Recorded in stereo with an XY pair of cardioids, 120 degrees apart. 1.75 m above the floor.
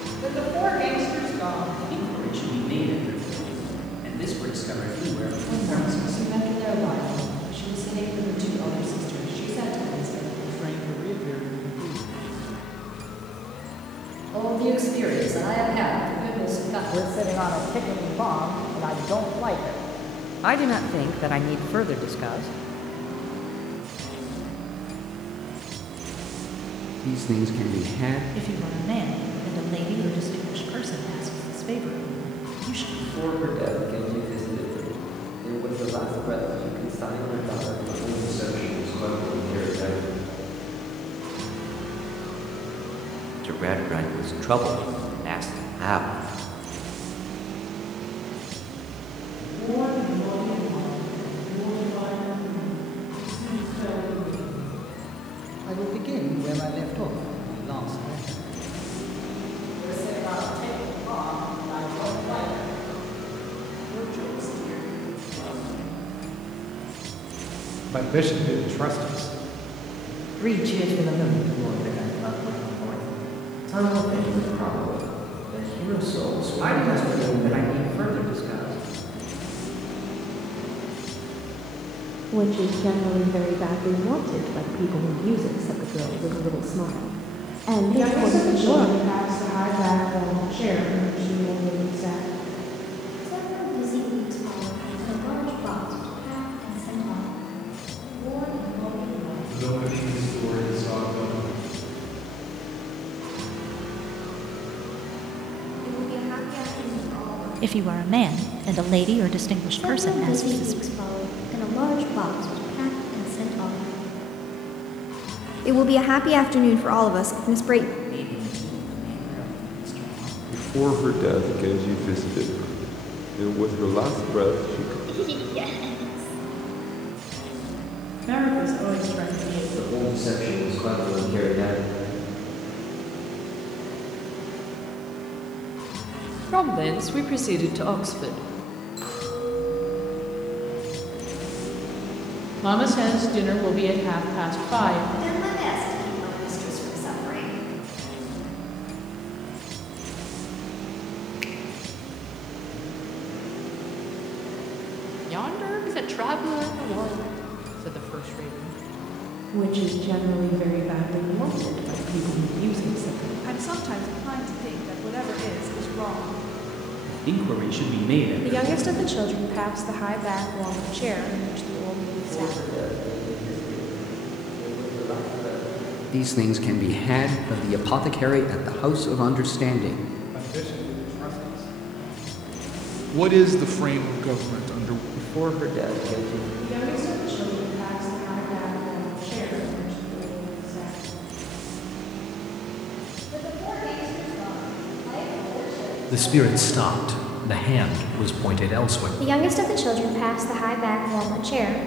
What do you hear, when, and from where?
0.2 s a woman speaking: 25° right, 5 m
1.7 s a man speaking: 25° left, 3.5 m
5.5 s a woman speaking: 40° right, 3.5 m
10.5 s a man speaking: 5° left, 1.0 m
14.3 s a man speaking: 50° right, 3.5 m
16.9 s a man speaking: 25° left, 1.0 m
20.4 s a man speaking: 70° left, 0.6 m
27.0 s a man speaking: 35° right, 0.8 m
28.3 s a woman speaking: 30° right, 2 m
33.0 s a man speaking: 30° right, 3 m
37.9 s a man speaking: 20° left, 3.5 m
43.4 s a man speaking: 45° right, 1.3 m
49.5 s a woman speaking: 55° left, 4 m
55.7 s a man speaking: 15° right, 2 m
59.8 s a man speaking: 60° left, 4 m
63.9 s a woman speaking: 5° right, 3.5 m
67.9 s a man speaking: 30° right, 2.0 m
70.4 s a man speaking: 10° left, 2.5 m
73.7 s a man speaking: 25° right, 3 m
76.6 s a man speaking: 55° right, 3 m
82.3 s a woman speaking: 5° right, 0.9 m
87.9 s a woman speaking: 10° left, 2.5 m
93.2 s a woman speaking: 70° left, 4 m
98.1 s a woman speaking: 70° left, 2 m
99.5 s a man speaking: 55° left, 4.5 m
105.8 s a woman speaking: 55° right, 2.5 m
107.6 s a woman speaking: 50° right, 0.5 m
109.8 s a woman speaking: 45° left, 1.4 m
115.7 s a woman speaking: 55° left, 0.5 m
118.0 s a man speaking: 45° left, 2 m
120.5 s a man speaking: 25° left, 1.2 m
125.1 s a woman speaking: 45° right, 1.0 m
128.3 s a woman speaking: 70° right, 2.5 m
129.8 s a man speaking: 35° left, 2.5 m
136.5 s a woman speaking: straight ahead, 1.2 m
139.0 s a clink: 10° left, 4.5 m
142.6 s a woman speaking: straight ahead, 1.8 m
145.1 s a woman speaking: 35° left, 4 m
151.4 s a finger snap: 10° right, 0.9 m
155.3 s a woman speaking: 10° right, 1.3 m
159.5 s a woman speaking: 70° right, 1.8 m
163.4 s a woman speaking: 15° right, 1.7 m
167.1 s a man speaking: 65° right, 1.2 m
168.4 s a woman speaking: 15° right, 1.5 m
172.1 s a man speaking: 35° right, 3.5 m
176.1 s a man speaking: 40° left, 1.0 m
180.3 s a man speaking: 40° left, 3 m
183.1 s a man speaking: 60° right, 0.9 m
185.1 s a man speaking: 25° right, 1.5 m
186.6 s a woman speaking: 10° left, 3.5 m
193.3 s a woman speaking: 10° left, 4 m
196.1 s a man speaking: 65° left, 1.2 m
199.2 s a woman speaking: 10° right, 1.6 m